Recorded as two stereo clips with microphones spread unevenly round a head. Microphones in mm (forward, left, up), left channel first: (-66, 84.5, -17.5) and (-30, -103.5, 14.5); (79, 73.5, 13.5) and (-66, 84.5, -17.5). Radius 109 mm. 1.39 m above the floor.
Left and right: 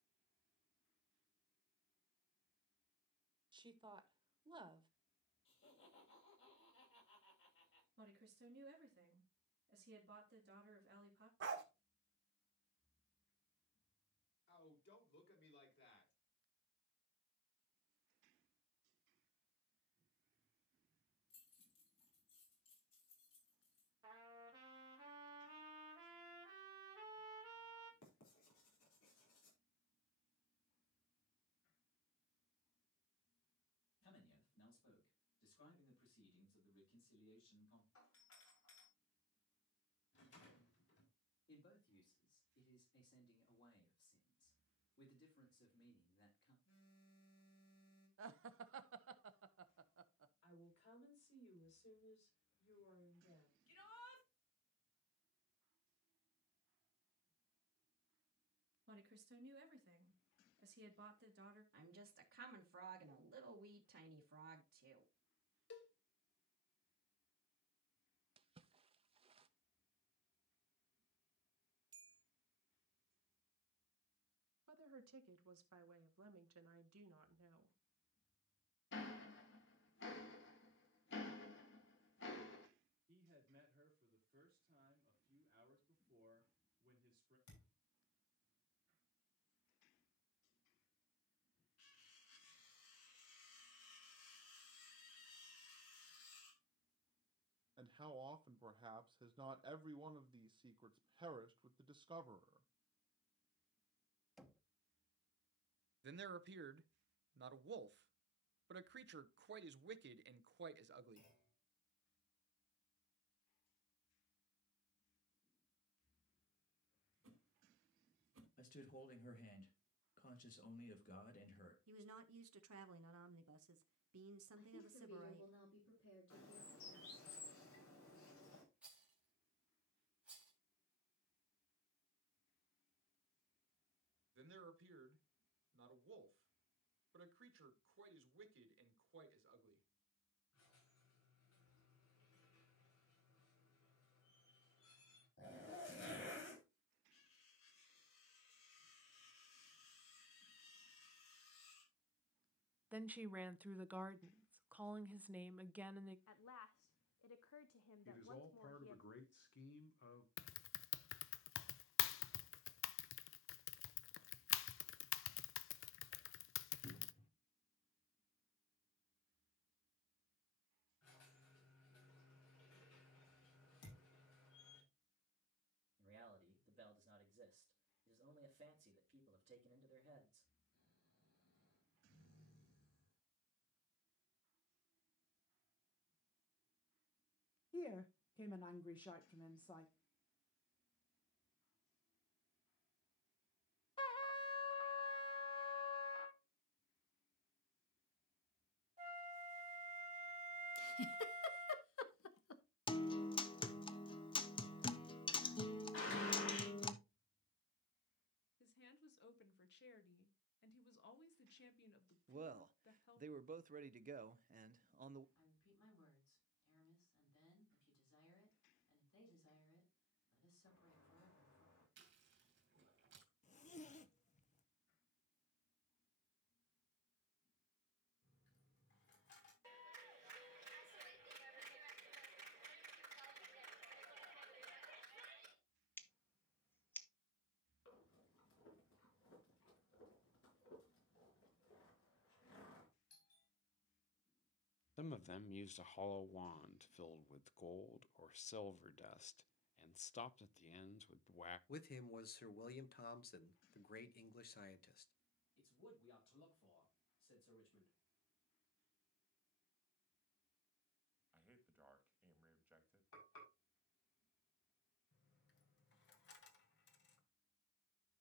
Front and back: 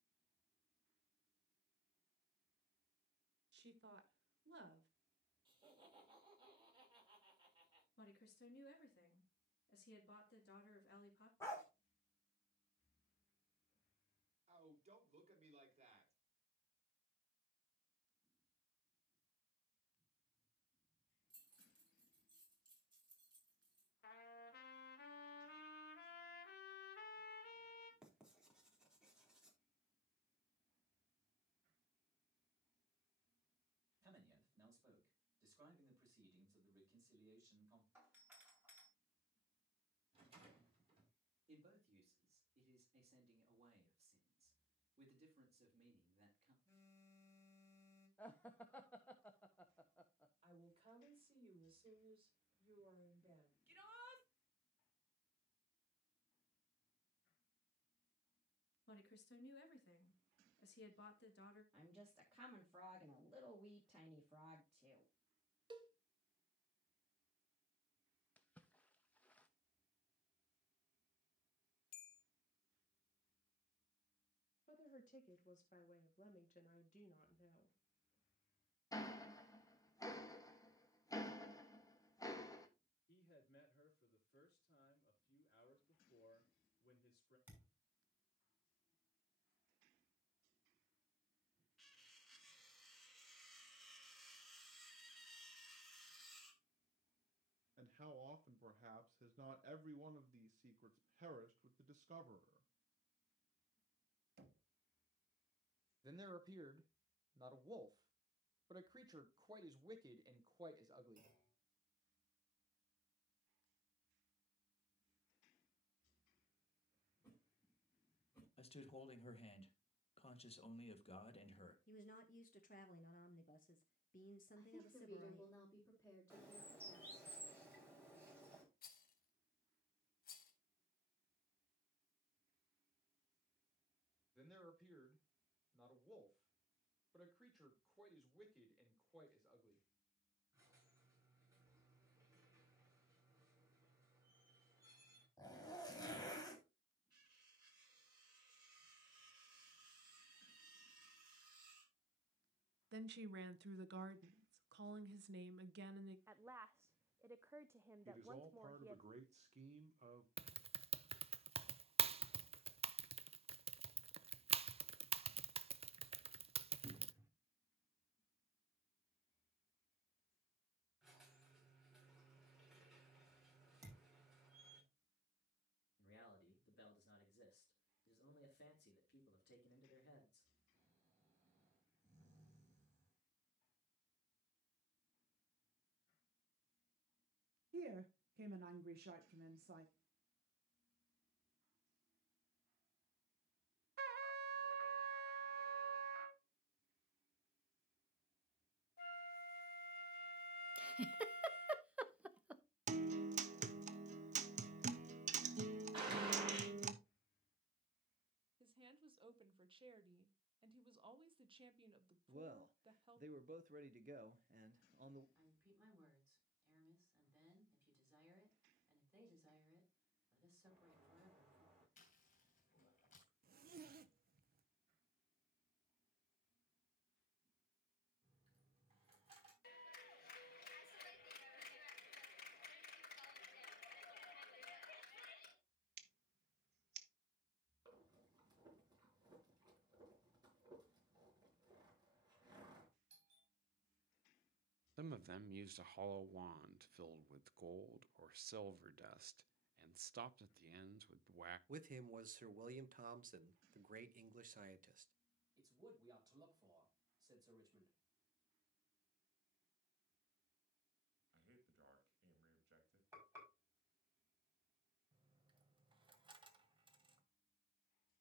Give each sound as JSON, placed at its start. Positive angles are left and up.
{"t": 3.5, "sound": "a woman speaking", "azimuth_deg": -145, "distance_m": 1.4}
{"t": 5.5, "sound": "laughter", "azimuth_deg": 120, "distance_m": 6.0}
{"t": 8.0, "sound": "a woman speaking", "azimuth_deg": -30, "distance_m": 2.5}
{"t": 11.4, "sound": "a dog barking", "azimuth_deg": -75, "distance_m": 1.8}
{"t": 14.5, "sound": "a man speaking", "azimuth_deg": 130, "distance_m": 4.5}
{"t": 21.3, "sound": "keys jangling", "azimuth_deg": 115, "distance_m": 6.0}
{"t": 24.0, "sound": "a trumpet", "azimuth_deg": -5, "distance_m": 2.0}
{"t": 28.0, "sound": "writing", "azimuth_deg": 90, "distance_m": 3.5}
{"t": 34.0, "sound": "a man speaking", "azimuth_deg": 105, "distance_m": 7.5}
{"t": 38.0, "sound": "a doorbell", "azimuth_deg": 100, "distance_m": 7.0}
{"t": 40.1, "sound": "a rattle", "azimuth_deg": 125, "distance_m": 6.5}
{"t": 41.5, "sound": "a man speaking", "azimuth_deg": 130, "distance_m": 3.5}
{"t": 46.6, "sound": "a phone buzzing", "azimuth_deg": 70, "distance_m": 3.5}
{"t": 48.2, "sound": "laughter", "azimuth_deg": -90, "distance_m": 1.1}
{"t": 50.4, "sound": "a woman speaking", "azimuth_deg": 125, "distance_m": 5.5}
{"t": 53.7, "sound": "a shout", "azimuth_deg": 100, "distance_m": 7.0}
{"t": 58.9, "sound": "a woman speaking", "azimuth_deg": -30, "distance_m": 1.9}
{"t": 61.7, "sound": "a woman speaking", "azimuth_deg": -95, "distance_m": 1.5}
{"t": 65.7, "sound": "a cowbell", "azimuth_deg": 120, "distance_m": 1.5}
{"t": 68.4, "sound": "a splash", "azimuth_deg": -65, "distance_m": 0.6}
{"t": 71.9, "sound": "a bell", "azimuth_deg": -5, "distance_m": 0.6}
{"t": 74.7, "sound": "a woman speaking", "azimuth_deg": -65, "distance_m": 1.8}
{"t": 78.9, "sound": "ticking", "azimuth_deg": 65, "distance_m": 1.5}
{"t": 83.1, "sound": "a man speaking", "azimuth_deg": -15, "distance_m": 3.5}
{"t": 87.5, "sound": "a thud", "azimuth_deg": 100, "distance_m": 7.0}
{"t": 91.8, "sound": "cutlery clinking", "azimuth_deg": 80, "distance_m": 2.5}
{"t": 97.8, "sound": "a man speaking", "azimuth_deg": -150, "distance_m": 0.7}
{"t": 104.4, "sound": "knocking", "azimuth_deg": -170, "distance_m": 1.2}
{"t": 106.0, "sound": "a man speaking", "azimuth_deg": -115, "distance_m": 0.8}
{"t": 111.2, "sound": "a clunk", "azimuth_deg": 145, "distance_m": 4.5}
{"t": 117.2, "sound": "a whoosh", "azimuth_deg": -80, "distance_m": 3.5}
{"t": 118.6, "sound": "a man speaking", "azimuth_deg": 45, "distance_m": 1.7}
{"t": 121.9, "sound": "a woman speaking", "azimuth_deg": -60, "distance_m": 0.8}
{"t": 124.6, "sound": "a woman speaking", "azimuth_deg": 70, "distance_m": 4.0}
{"t": 126.3, "sound": "a bird", "azimuth_deg": 100, "distance_m": 5.0}
{"t": 128.8, "sound": "a rattle", "azimuth_deg": 5, "distance_m": 2.0}
{"t": 134.3, "sound": "a man speaking", "azimuth_deg": -95, "distance_m": 2.0}
{"t": 140.5, "sound": "a squeak", "azimuth_deg": 105, "distance_m": 5.0}
{"t": 145.4, "sound": "a zipper", "azimuth_deg": 60, "distance_m": 4.0}
{"t": 147.1, "sound": "cutlery clinking", "azimuth_deg": 110, "distance_m": 8.5}
{"t": 152.9, "sound": "a woman speaking", "azimuth_deg": -160, "distance_m": 0.8}
{"t": 156.3, "sound": "a woman speaking", "azimuth_deg": 100, "distance_m": 0.7}
{"t": 158.1, "sound": "a man speaking", "azimuth_deg": 130, "distance_m": 1.0}
{"t": 160.4, "sound": "typing on a keyboard", "azimuth_deg": 120, "distance_m": 0.5}
{"t": 166.8, "sound": "a cupboard door", "azimuth_deg": 105, "distance_m": 1.0}
{"t": 171.0, "sound": "a squeak", "azimuth_deg": 85, "distance_m": 4.0}
{"t": 173.8, "sound": "a thud", "azimuth_deg": 105, "distance_m": 6.5}
{"t": 176.0, "sound": "a man speaking", "azimuth_deg": -15, "distance_m": 2.5}
{"t": 180.7, "sound": "snoring", "azimuth_deg": 135, "distance_m": 8.0}
{"t": 187.7, "sound": "a woman speaking", "azimuth_deg": 170, "distance_m": 1.1}
{"t": 194.0, "sound": "a trumpet", "azimuth_deg": 170, "distance_m": 0.8}
{"t": 199.0, "sound": "a flute", "azimuth_deg": -20, "distance_m": 3.5}
{"t": 200.8, "sound": "a giggle", "azimuth_deg": 90, "distance_m": 0.9}
{"t": 202.9, "sound": "a guitar", "azimuth_deg": 160, "distance_m": 0.8}
{"t": 205.9, "sound": "a gunshot", "azimuth_deg": 120, "distance_m": 8.0}
{"t": 208.6, "sound": "a woman speaking", "azimuth_deg": 125, "distance_m": 1.4}
{"t": 212.3, "sound": "a man speaking", "azimuth_deg": -125, "distance_m": 0.6}
{"t": 215.3, "sound": "a woman speaking", "azimuth_deg": 105, "distance_m": 7.5}
{"t": 220.6, "sound": "a sliding door", "azimuth_deg": 130, "distance_m": 9.5}
{"t": 222.0, "sound": "chewing", "azimuth_deg": -50, "distance_m": 3.0}
{"t": 223.4, "sound": "a zipper", "azimuth_deg": 155, "distance_m": 0.8}
{"t": 228.2, "sound": "a dropped coin", "azimuth_deg": 125, "distance_m": 6.5}
{"t": 229.6, "sound": "a clap", "azimuth_deg": 0, "distance_m": 3.5}
{"t": 236.0, "sound": "scissors", "azimuth_deg": 180, "distance_m": 1.2}
{"t": 237.8, "sound": "breathing", "azimuth_deg": 110, "distance_m": 5.0}
{"t": 243.1, "sound": "a doorbell", "azimuth_deg": 135, "distance_m": 6.0}
{"t": 245.0, "sound": "a man speaking", "azimuth_deg": 160, "distance_m": 0.6}
{"t": 251.7, "sound": "a man speaking", "azimuth_deg": 145, "distance_m": 1.0}
{"t": 255.6, "sound": "a man speaking", "azimuth_deg": 110, "distance_m": 7.5}
{"t": 261.3, "sound": "a man speaking", "azimuth_deg": -160, "distance_m": 1.6}
{"t": 263.1, "sound": "frying", "azimuth_deg": 105, "distance_m": 6.0}
{"t": 265.1, "sound": "a dropped coin", "azimuth_deg": 120, "distance_m": 1.7}